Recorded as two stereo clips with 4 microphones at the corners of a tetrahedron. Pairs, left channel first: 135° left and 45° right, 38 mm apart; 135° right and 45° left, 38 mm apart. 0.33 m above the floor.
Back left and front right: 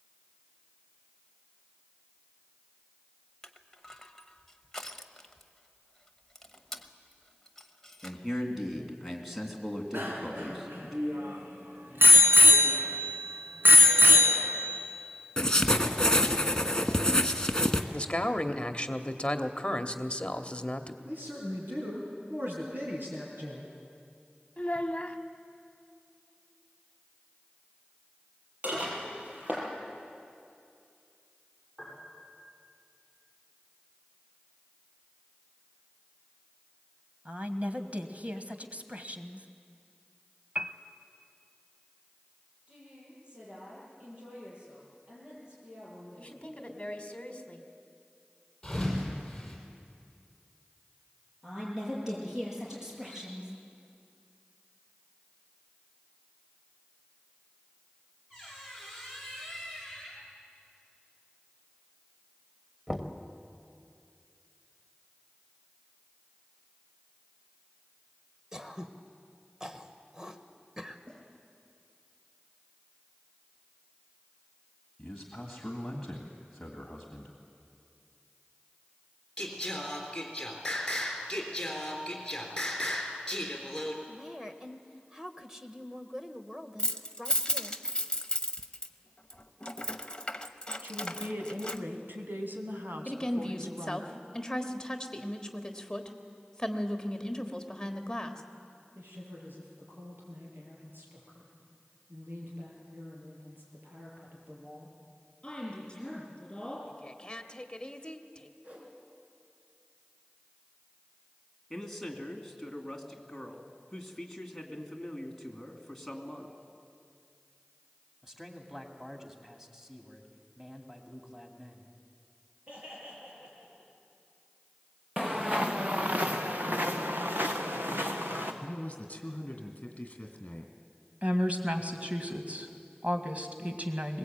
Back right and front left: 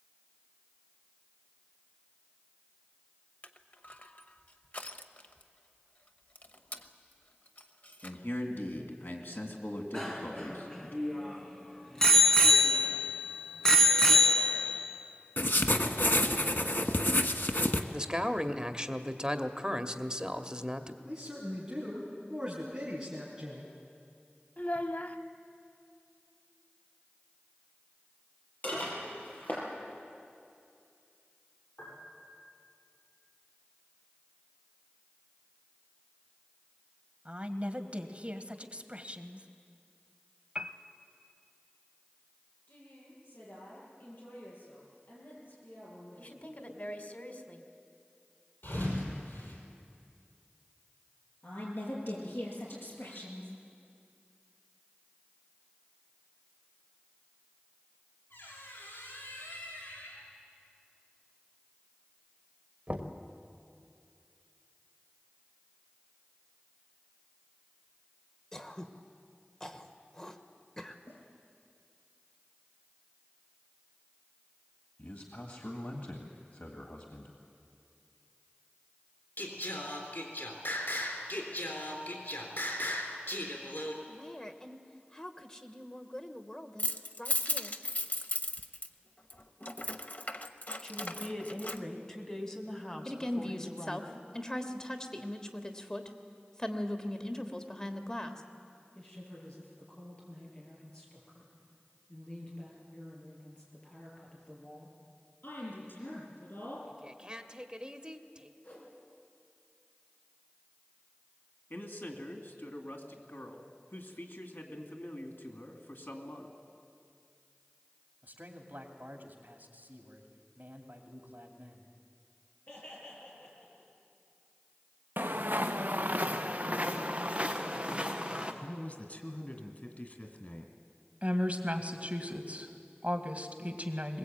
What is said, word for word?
And here indeed I am sensible of difficulties. The scouring action of the tidal currents themselves is not... They certainly do. More's the pity, snapped Jane. Nana. I never did hear such expressions. Do you, said I, enjoy yourself and let this be our rendezvous? You should think of it very seriously. I never did hear such expressions. He is past relenting, said her husband. Good job, good job. Good job, good job. Cheetah balloon. Where and how could she do more good in the world than right here? She would be at any rate two days in the house. It again views itself and tries to touch the image with its foot, suddenly looking at intervals behind the glass. They shivered as if the cold night air had struck her, and leaned back wearily against the parapet of the wall. I am determined that all... If you can't take it easy, take it. In the center stood a rustic girl, whose features had been familiar to her for some months. A string of black barges passed seaward, manned by blue-clad men. When was the two hundred fifty-fifth night? Amherst, Massachusetts, August eighteen ninety.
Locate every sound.
3.4 s crushing: 150° right, 1.0 m
8.0 s a man speaking: 135° right, 3 m
9.9 s a bicycle bell: 65° right, 2.5 m
15.4 s writing: 155° right, 1.3 m
17.9 s a man speaking: 100° left, 1.0 m
21.1 s a man speaking: 35° right, 4 m
24.6 s a child speaking: 170° right, 1.5 m
28.6 s dishes clattering: 95° right, 6.5 m
31.8 s a piano: 140° right, 7.5 m
37.2 s a woman speaking: 5° right, 1.4 m
40.5 s a piano: 10° right, 0.8 m
42.7 s a woman speaking: 105° right, 9.5 m
46.2 s a woman speaking: 165° right, 2 m
48.6 s a thud: 145° right, 5.5 m
51.4 s a woman speaking: 120° right, 7 m
58.3 s a squeak: 135° right, 10 m
62.9 s knocking: 25° left, 1.4 m
68.5 s throat clearing: 90° right, 1.2 m
71.1 s a snare drum: 155° right, 7 m
75.0 s a man speaking: 145° right, 1.8 m
79.4 s singing: 150° right, 3.5 m
84.1 s a woman speaking: 100° right, 1.2 m
86.8 s keys jangling: 160° right, 0.9 m
90.8 s a woman speaking: 65° right, 2.5 m
93.0 s a woman speaking: 175° right, 1.4 m
99.0 s a woman speaking: 80° right, 7 m
105.4 s a woman speaking: 160° right, 5.5 m
106.9 s a woman speaking: 90° left, 1.2 m
108.6 s a whoosh: 95° right, 4 m
111.7 s a man speaking: 145° right, 2.5 m
118.2 s a man speaking: 30° left, 2.5 m
122.7 s laughter: 95° right, 9 m
125.2 s footsteps: 30° left, 1.2 m; by 128.5 s 20° right, 3 m
128.6 s a man speaking: 175° right, 2.5 m
131.2 s a woman speaking: straight ahead, 2.0 m